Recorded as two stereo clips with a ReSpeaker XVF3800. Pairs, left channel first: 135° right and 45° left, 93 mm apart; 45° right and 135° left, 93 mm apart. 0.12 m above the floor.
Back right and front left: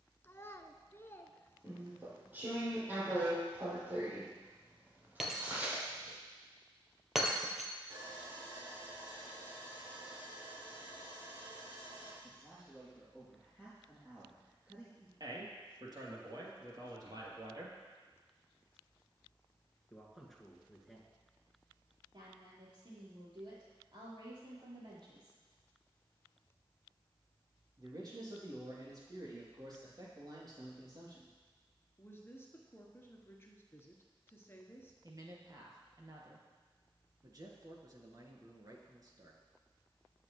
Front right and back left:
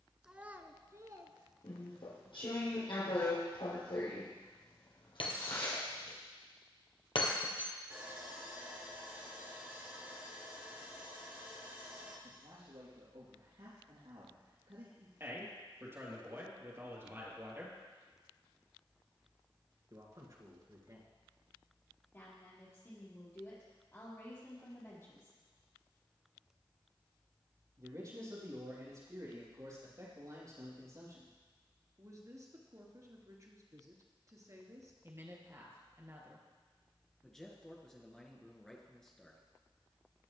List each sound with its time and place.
0.2 s a child speaking: 150° right, 0.7 m; by 2.2 s 160° left, 1.3 m
1.6 s chewing: 25° right, 3 m
5.2 s breaking glass: 45° right, 1.5 m
7.9 s sawing: 70° left, 3.5 m
12.2 s a man speaking: 120° left, 4.5 m
15.2 s a man speaking: 75° left, 3 m
19.9 s a man speaking: 135° left, 2 m
22.1 s a woman speaking: 15° left, 4.5 m
27.8 s a man speaking: 85° left, 4 m
32.0 s a woman speaking: 170° left, 1.8 m
35.0 s a woman speaking: 80° left, 2.5 m
37.2 s a man speaking: 35° left, 1.9 m